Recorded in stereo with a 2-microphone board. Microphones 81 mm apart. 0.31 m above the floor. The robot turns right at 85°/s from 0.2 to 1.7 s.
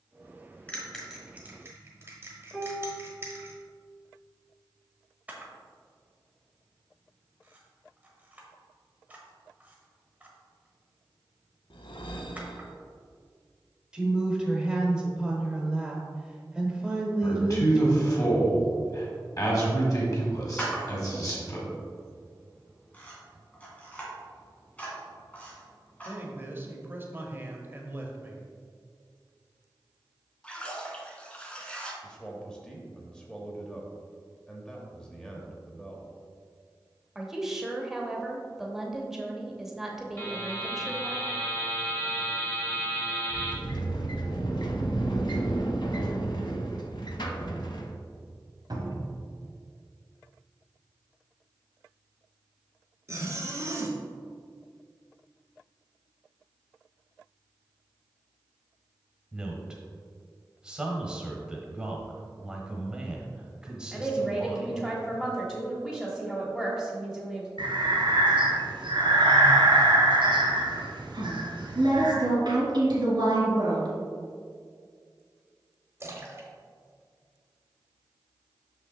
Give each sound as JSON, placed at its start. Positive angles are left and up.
{"t": 0.7, "sound": "a bell", "side_deg": 15, "distance_m": 1.6}
{"t": 2.5, "sound": "a piano", "side_deg": 0, "distance_m": 1.4}
{"t": 5.3, "sound": "a camera shutter", "side_deg": -20, "distance_m": 1.2}
{"t": 11.7, "sound": "a whoosh", "side_deg": 75, "distance_m": 0.6}
{"t": 13.9, "sound": "a woman speaking", "side_deg": -5, "distance_m": 1.1}
{"t": 17.2, "sound": "a man speaking", "side_deg": 45, "distance_m": 1.9}
{"t": 20.6, "sound": "a camera shutter", "side_deg": 15, "distance_m": 2.0}
{"t": 26.1, "sound": "a man speaking", "side_deg": -25, "distance_m": 1.0}
{"t": 30.4, "sound": "a splash", "side_deg": 15, "distance_m": 0.9}
{"t": 32.0, "sound": "a man speaking", "side_deg": 10, "distance_m": 1.1}
{"t": 37.1, "sound": "a woman speaking", "side_deg": -5, "distance_m": 0.9}
{"t": 40.2, "sound": "a buzzer", "side_deg": 30, "distance_m": 1.4}
{"t": 43.3, "sound": "a sliding door", "side_deg": 70, "distance_m": 0.8}
{"t": 48.7, "sound": "a cupboard door", "side_deg": -55, "distance_m": 1.2}
{"t": 53.1, "sound": "a zipper", "side_deg": -35, "distance_m": 1.1}
{"t": 59.3, "sound": "a man speaking", "side_deg": -10, "distance_m": 1.2}
{"t": 63.9, "sound": "a woman speaking", "side_deg": 5, "distance_m": 1.0}
{"t": 67.6, "sound": "breathing", "side_deg": -85, "distance_m": 1.4}
{"t": 71.1, "sound": "a woman speaking", "side_deg": -60, "distance_m": 2.5}
{"t": 76.0, "sound": "a splash", "side_deg": -35, "distance_m": 1.1}